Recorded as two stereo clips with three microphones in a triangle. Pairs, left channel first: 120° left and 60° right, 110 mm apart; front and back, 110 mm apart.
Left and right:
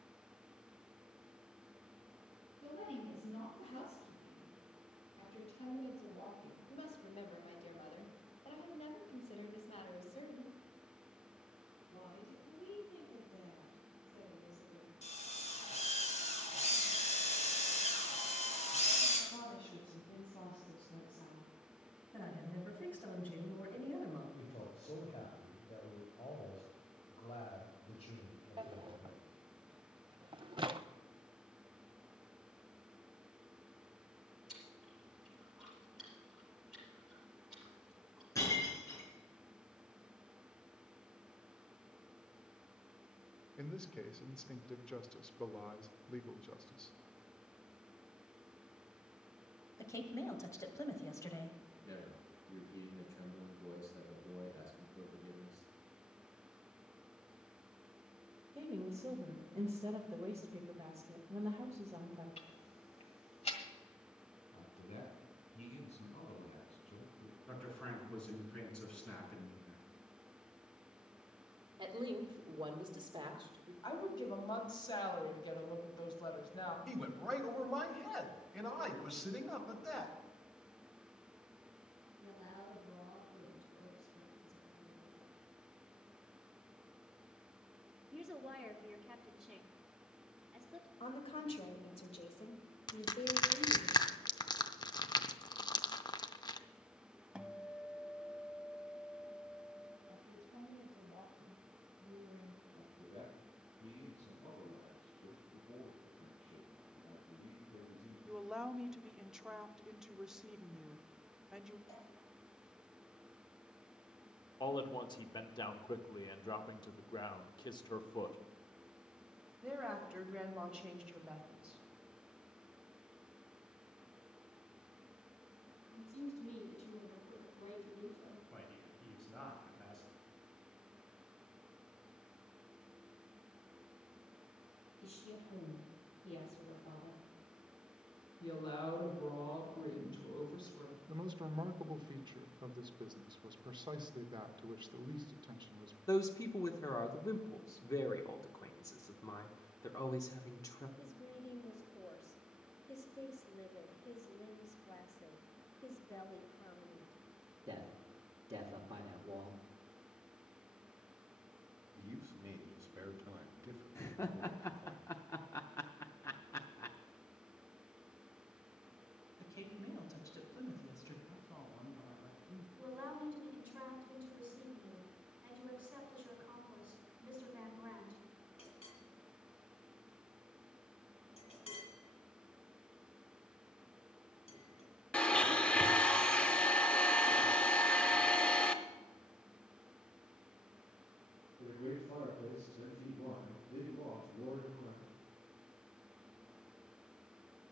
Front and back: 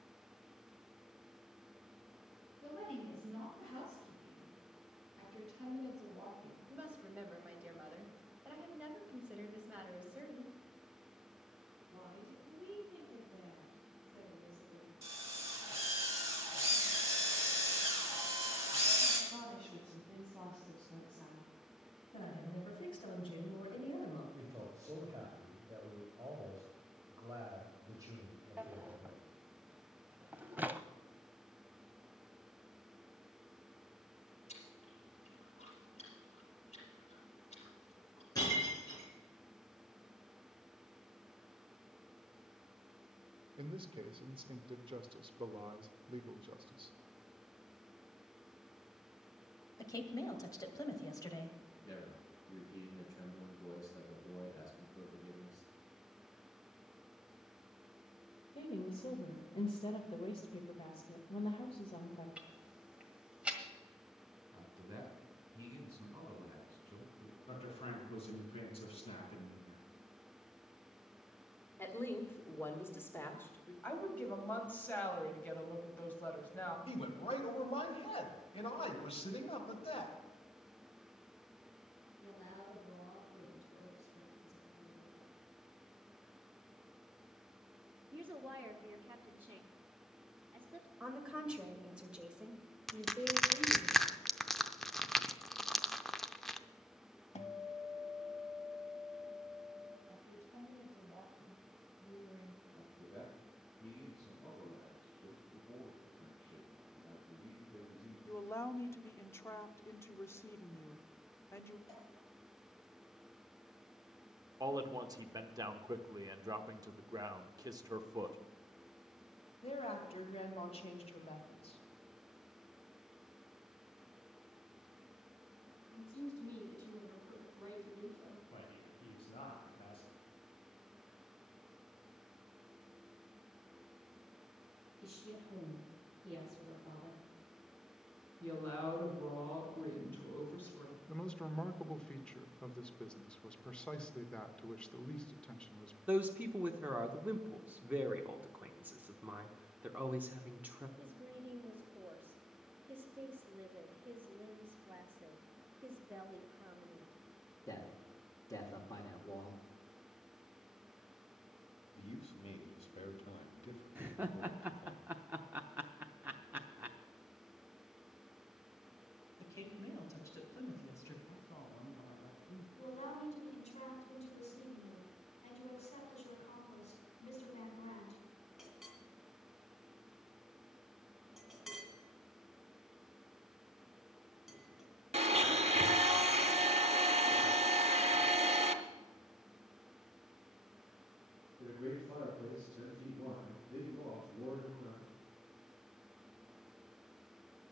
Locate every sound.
2.6 s a woman speaking: 85° left, 7.5 m
5.2 s a woman speaking: 90° left, 7 m
6.7 s a woman speaking: 105° left, 2.5 m
11.9 s a woman speaking: 105° left, 5 m
15.0 s a drill: 115° left, 4 m
19.3 s a woman speaking: 80° left, 3.5 m
22.1 s a woman speaking: 45° left, 4 m
24.3 s a man speaking: 125° left, 2 m
28.6 s a drawer: 105° right, 0.5 m
34.5 s chewing: 25° left, 5 m
38.4 s breaking glass: 60° left, 4.5 m
43.6 s a man speaking: 160° right, 1.1 m
49.8 s a woman speaking: 60° left, 2 m
51.8 s a man speaking: 60° left, 5 m
58.5 s a woman speaking: straight ahead, 1.5 m
62.4 s ticking: 100° left, 1.7 m
64.5 s a man speaking: 115° left, 4.5 m
67.5 s a man speaking: 35° left, 4.5 m
71.8 s a woman speaking: 60° right, 1.5 m
73.8 s a woman speaking: 75° left, 2.5 m
76.9 s a man speaking: 30° left, 2 m
82.2 s a woman speaking: 60° left, 7 m
88.1 s a woman speaking: 130° right, 1.3 m
91.0 s a woman speaking: 100° left, 2 m
92.9 s crushing: 85° left, 0.5 m
97.3 s a guitar: 20° left, 0.8 m
100.1 s a woman speaking: 115° left, 8 m
102.7 s a man speaking: 90° left, 7 m
108.2 s a woman speaking: 15° left, 0.7 m
111.9 s dripping: 60° left, 6 m
114.6 s a man speaking: 140° left, 0.9 m
119.6 s a woman speaking: 20° left, 2.5 m
125.9 s a woman speaking: 120° left, 4 m
128.5 s a man speaking: 35° left, 3 m
135.0 s a woman speaking: 90° left, 7.5 m
138.4 s a woman speaking: 75° left, 5.5 m
141.1 s a man speaking: 75° right, 1.0 m
146.1 s a man speaking: 120° left, 0.9 m
151.0 s a woman speaking: 130° left, 1.4 m
157.7 s a man speaking: 35° right, 1.6 m
162.0 s a man speaking: 5° left, 1.8 m
163.9 s laughter: 130° left, 0.7 m
169.4 s a woman speaking: 60° left, 4 m
171.3 s a man speaking: 45° left, 3 m
172.8 s a woman speaking: 15° left, 4.5 m
178.6 s a clink: 95° left, 2.5 m
185.1 s a blender: 160° right, 0.9 m
191.6 s a man speaking: 95° left, 5 m